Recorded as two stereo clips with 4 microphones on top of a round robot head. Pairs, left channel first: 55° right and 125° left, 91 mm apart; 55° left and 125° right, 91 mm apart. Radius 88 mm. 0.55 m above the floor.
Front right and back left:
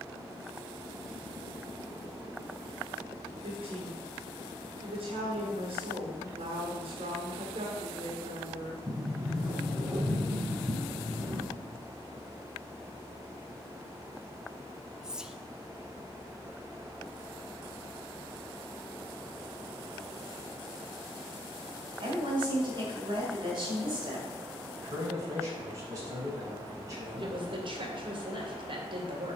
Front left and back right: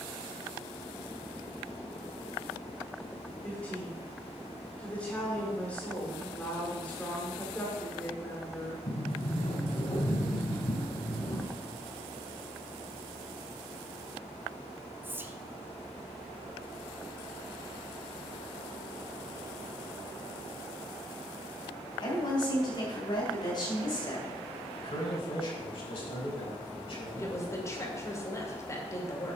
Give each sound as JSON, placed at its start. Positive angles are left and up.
{"t": 3.4, "sound": "a woman speaking", "azimuth_deg": 125, "distance_m": 2.0}
{"t": 8.8, "sound": "a sliding door", "azimuth_deg": 50, "distance_m": 4.0}
{"t": 15.0, "sound": "whispering", "azimuth_deg": -160, "distance_m": 0.7}
{"t": 22.0, "sound": "a woman speaking", "azimuth_deg": 90, "distance_m": 4.0}
{"t": 24.8, "sound": "a man speaking", "azimuth_deg": 75, "distance_m": 4.0}
{"t": 27.1, "sound": "a woman speaking", "azimuth_deg": 110, "distance_m": 2.5}